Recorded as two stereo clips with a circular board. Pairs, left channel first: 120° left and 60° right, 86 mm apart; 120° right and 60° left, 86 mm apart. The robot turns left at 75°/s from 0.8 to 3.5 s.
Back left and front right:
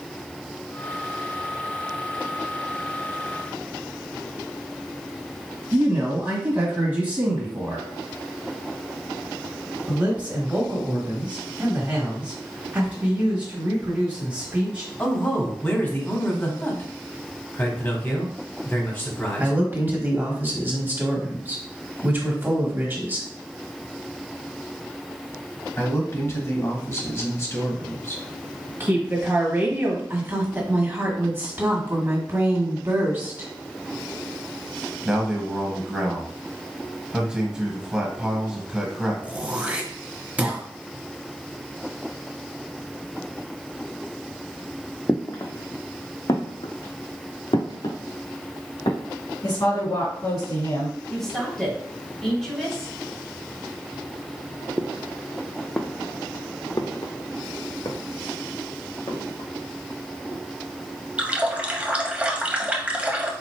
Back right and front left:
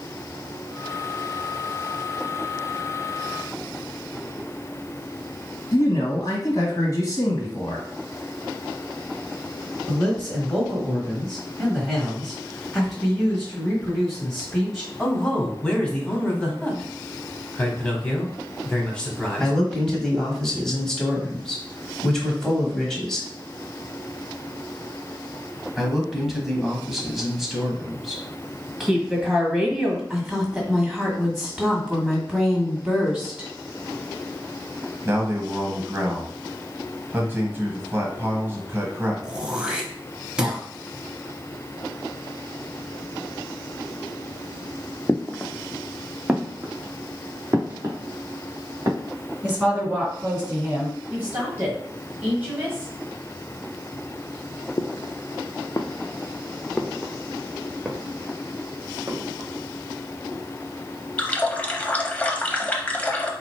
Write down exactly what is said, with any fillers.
You know, I think I've heard you sing before. The lips and vocal organs, and the hands, have to be used to reproduce in speech. Oh ho, where is the owner of the hut? Cried Pinocchio, very much surprised. I looked into the offices and storerooms, which were full of riches. I looked into the offices and storerooms. Keep the car radioed. I thought that my heart would stop or my brain burst. Now they were on the ground, hunting through the flat piles of cut grass. His father walked close to him. You stopped it, ain't you, miss?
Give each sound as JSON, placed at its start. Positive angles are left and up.
{"t": 5.7, "sound": "a man speaking", "azimuth_deg": -120, "distance_m": 1.5}
{"t": 9.9, "sound": "a man speaking", "azimuth_deg": -35, "distance_m": 1.2}
{"t": 15.0, "sound": "a man speaking", "azimuth_deg": 170, "distance_m": 1.2}
{"t": 19.4, "sound": "a man speaking", "azimuth_deg": -45, "distance_m": 1.1}
{"t": 25.8, "sound": "a man speaking", "azimuth_deg": 145, "distance_m": 1.2}
{"t": 28.8, "sound": "a woman speaking", "azimuth_deg": -20, "distance_m": 1.3}
{"t": 30.1, "sound": "a woman speaking", "azimuth_deg": -25, "distance_m": 1.7}
{"t": 35.0, "sound": "a man speaking", "azimuth_deg": 15, "distance_m": 1.1}
{"t": 39.2, "sound": "throat clearing", "azimuth_deg": -10, "distance_m": 0.7}
{"t": 45.1, "sound": "footsteps", "azimuth_deg": 170, "distance_m": 0.7}
{"t": 49.4, "sound": "a woman speaking", "azimuth_deg": 140, "distance_m": 2.5}
{"t": 51.1, "sound": "a woman speaking", "azimuth_deg": 50, "distance_m": 1.6}
{"t": 54.8, "sound": "footsteps", "azimuth_deg": -125, "distance_m": 0.7}
{"t": 61.2, "sound": "a running tap", "azimuth_deg": -95, "distance_m": 0.6}